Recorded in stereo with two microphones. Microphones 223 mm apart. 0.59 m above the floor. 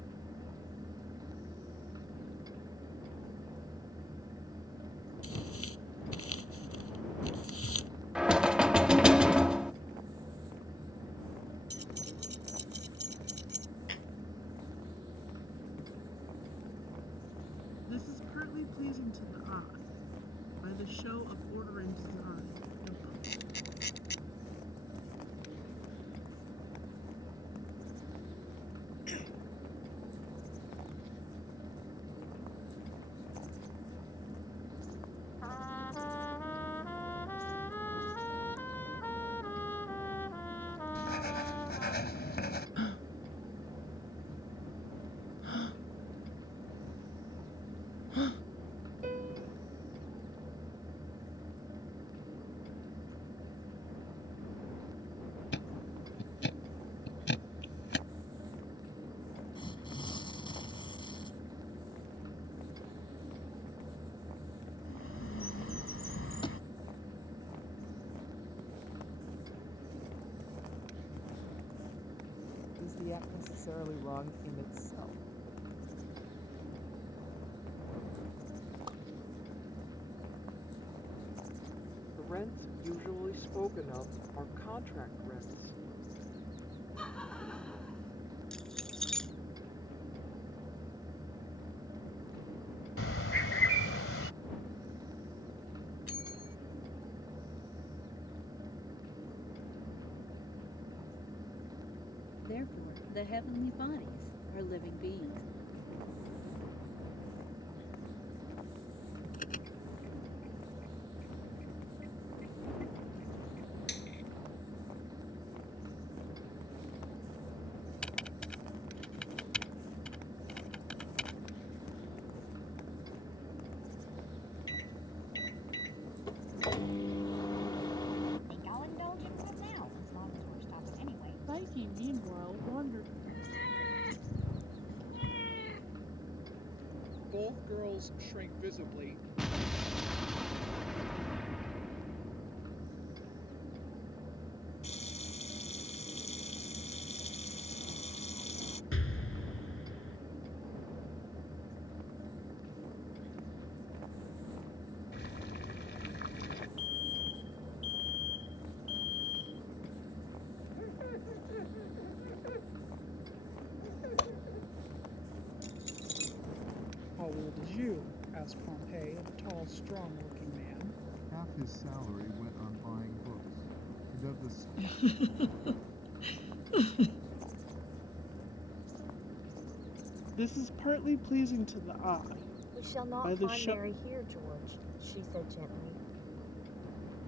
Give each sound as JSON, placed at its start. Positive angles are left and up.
{"t": 5.2, "sound": "tearing paper", "side_deg": 85}
{"t": 8.2, "sound": "knocking", "side_deg": -5}
{"t": 11.7, "sound": "keys jangling", "side_deg": -50}
{"t": 13.9, "sound": "a clap", "side_deg": 65}
{"t": 17.9, "sound": "a woman speaking", "side_deg": 75}
{"t": 23.2, "sound": "a camera shutter", "side_deg": 50}
{"t": 29.1, "sound": "a cough", "side_deg": 35}
{"t": 35.4, "sound": "a trumpet", "side_deg": 10}
{"t": 41.0, "sound": "writing", "side_deg": 50}
{"t": 42.8, "sound": "a gasp", "side_deg": 65}
{"t": 49.0, "sound": "a piano", "side_deg": -35}
{"t": 55.5, "sound": "ticking", "side_deg": 55}
{"t": 59.5, "sound": "tearing paper", "side_deg": 20}
{"t": 64.8, "sound": "a bird", "side_deg": 75}
{"t": 66.4, "sound": "a thud", "side_deg": 20}
{"t": 72.8, "sound": "a man speaking", "side_deg": 10}
{"t": 78.9, "sound": "a whoosh", "side_deg": -20}
{"t": 82.2, "sound": "a woman speaking", "side_deg": 10}
{"t": 87.0, "sound": "laughter", "side_deg": 5}
{"t": 88.5, "sound": "keys jangling", "side_deg": 5}
{"t": 93.0, "sound": "a bird", "side_deg": 70}
{"t": 96.1, "sound": "a bell", "side_deg": 85}
{"t": 102.4, "sound": "a woman speaking", "side_deg": 45}
{"t": 109.3, "sound": "an alarm", "side_deg": 35}
{"t": 113.9, "sound": "frying", "side_deg": 50}
{"t": 118.0, "sound": "typing on a keyboard", "side_deg": 5}
{"t": 124.7, "sound": "a microwave", "side_deg": 20}
{"t": 128.5, "sound": "a woman speaking", "side_deg": 30}
{"t": 131.5, "sound": "a woman speaking", "side_deg": -20}
{"t": 133.1, "sound": "a cat meowing", "side_deg": 60}
{"t": 137.3, "sound": "a woman speaking", "side_deg": -40}
{"t": 139.4, "sound": "an explosion", "side_deg": 0}
{"t": 144.8, "sound": "a running tap", "side_deg": 30}
{"t": 148.9, "sound": "an explosion", "side_deg": 80}
{"t": 155.1, "sound": "boiling", "side_deg": 55}
{"t": 156.8, "sound": "a fire alarm", "side_deg": 70}
{"t": 160.8, "sound": "a squeak", "side_deg": 50}
{"t": 164.2, "sound": "a whoosh", "side_deg": 55}
{"t": 165.6, "sound": "keys jangling", "side_deg": 60}
{"t": 167.2, "sound": "a woman speaking", "side_deg": 0}
{"t": 171.3, "sound": "a man speaking", "side_deg": -15}
{"t": 174.8, "sound": "a giggle", "side_deg": 30}
{"t": 180.4, "sound": "a woman speaking", "side_deg": 30}
{"t": 182.8, "sound": "a woman speaking", "side_deg": -15}